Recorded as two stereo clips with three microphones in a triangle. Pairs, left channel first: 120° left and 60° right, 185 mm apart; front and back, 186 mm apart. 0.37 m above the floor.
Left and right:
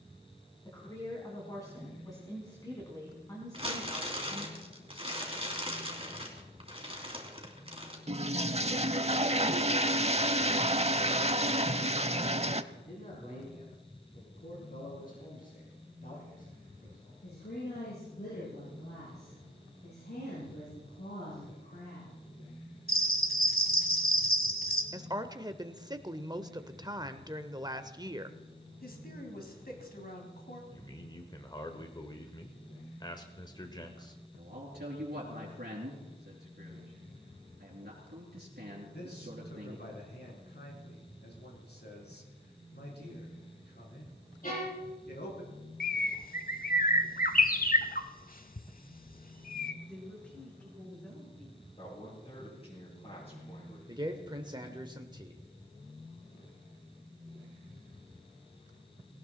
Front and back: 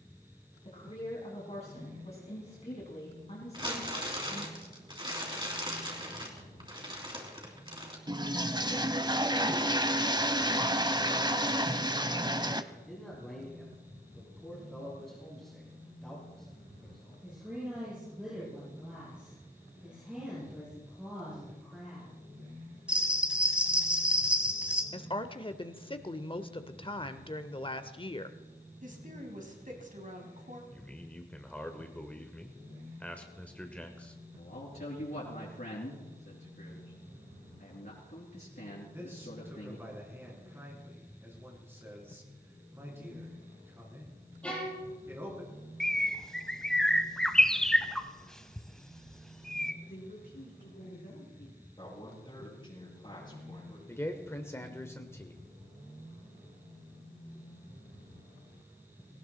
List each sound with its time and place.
0.7 s a woman speaking: 50° left, 3.5 m
3.5 s crumpling: 120° right, 3 m
8.1 s a toilet flushing: 115° right, 0.6 m
12.7 s a man speaking: 90° left, 4 m
17.2 s a woman speaking: 95° left, 8 m
22.9 s a bell: 95° left, 1.9 m
24.9 s a woman speaking: 20° right, 0.9 m
28.8 s a woman speaking: 145° left, 3 m
30.7 s a man speaking: 80° left, 1.2 m
34.4 s a man speaking: 30° right, 4 m
38.8 s a man speaking: 105° left, 5 m
44.4 s a violin: 85° left, 7.5 m
45.8 s a bird: 85° left, 0.8 m
49.8 s a woman speaking: 35° left, 5.5 m
51.8 s a man speaking: 65° left, 9 m
53.9 s a man speaking: 55° right, 1.1 m